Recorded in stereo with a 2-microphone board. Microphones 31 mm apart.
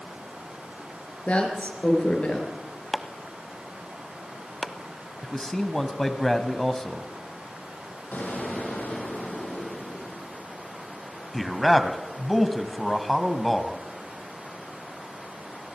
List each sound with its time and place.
1.3 s a woman speaking: 50° left (ahead or behind), 3.5 m; by 2.5 s 40° left (ahead or behind), 4 m
2.9 s chopping: centre (ahead or behind), 0.6 m
5.2 s a man speaking: 10° left (ahead or behind), 1.0 m
8.1 s an explosion: 80° left, 5 m
11.3 s a man speaking: 5° left (ahead or behind), 1.2 m